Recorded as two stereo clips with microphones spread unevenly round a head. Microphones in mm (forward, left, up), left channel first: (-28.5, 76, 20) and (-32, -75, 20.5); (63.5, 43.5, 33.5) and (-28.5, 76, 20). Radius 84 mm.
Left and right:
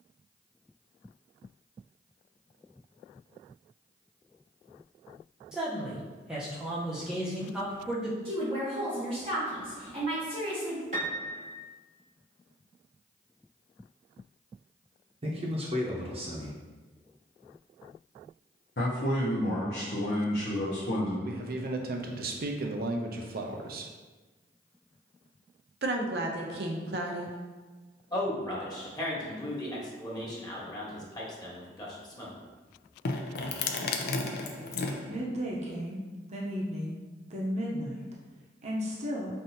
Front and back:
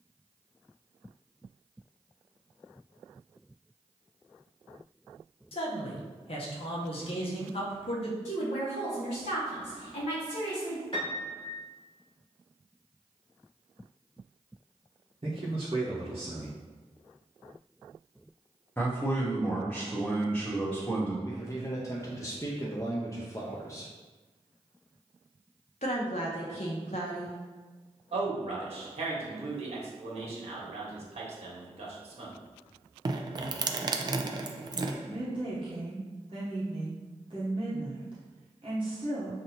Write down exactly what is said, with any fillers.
Suddenly, as Tom was gazing up toward the... You would wear holes in her stockings and might seriously... I think you must wait a little, Sonny. Halfway in March, the land showed up splendidly. We have even attempted to speak in the language of flowers. But I'm glad they came, Cloudy. Oh, rubbish. Harrington blew the exclamation out around his pipestem with a gush of smoke. Midday came, then evening, then midnight, and still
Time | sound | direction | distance
5.5 | a man speaking | 5° right | 0.8 m
8.2 | a woman speaking | 30° right | 1.2 m
10.9 | a piano | 55° right | 1.5 m
15.2 | a man speaking | 140° right | 0.7 m
18.8 | a man speaking | 55° left | 0.8 m
21.2 | a man speaking | 85° right | 0.5 m
25.8 | a woman speaking | 60° right | 0.6 m
28.1 | a man speaking | 155° left | 1.3 m
33.0 | dripping | 110° left | 0.5 m
35.1 | a woman speaking | 135° right | 0.7 m